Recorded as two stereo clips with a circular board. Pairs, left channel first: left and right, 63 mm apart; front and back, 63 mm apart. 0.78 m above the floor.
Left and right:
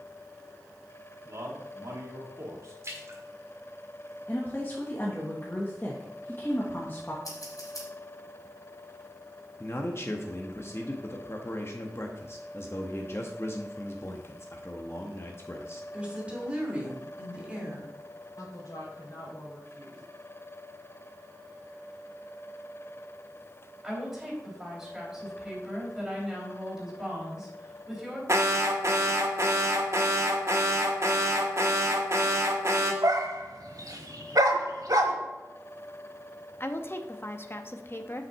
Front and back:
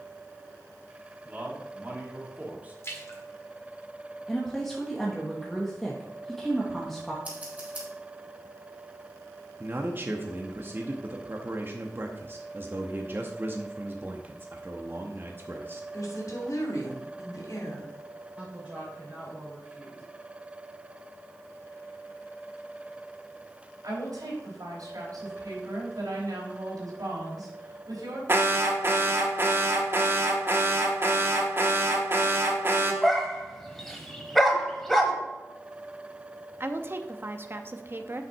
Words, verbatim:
Love, money, or force. In a place where the underwood grew thick, he came upon a spot. He nodded cheerfully and proceeded with the preparation of breakfast, as though he had just risen from his blankets after a long night's rest. There's a delirium in the air. Uncle John could not well refuse. I will take the five scraps of paper that I now hold as bonds, with your... I will take the five scraps of paper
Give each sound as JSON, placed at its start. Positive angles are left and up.
{"t": 1.3, "sound": "a man speaking", "azimuth_deg": -115, "distance_m": 1.8}
{"t": 2.8, "sound": "a splash", "azimuth_deg": -45, "distance_m": 1.6}
{"t": 4.3, "sound": "a woman speaking", "azimuth_deg": 85, "distance_m": 1.1}
{"t": 7.2, "sound": "scissors", "azimuth_deg": 115, "distance_m": 4.0}
{"t": 9.6, "sound": "a man speaking", "azimuth_deg": 130, "distance_m": 0.8}
{"t": 15.9, "sound": "a woman speaking", "azimuth_deg": -20, "distance_m": 2.5}
{"t": 18.4, "sound": "a woman speaking", "azimuth_deg": 105, "distance_m": 2.5}
{"t": 23.8, "sound": "a woman speaking", "azimuth_deg": -175, "distance_m": 3.5}
{"t": 28.3, "sound": "an alarm", "azimuth_deg": -130, "distance_m": 1.0}
{"t": 33.0, "sound": "a dog barking", "azimuth_deg": -85, "distance_m": 1.2}
{"t": 36.6, "sound": "a woman speaking", "azimuth_deg": 135, "distance_m": 0.7}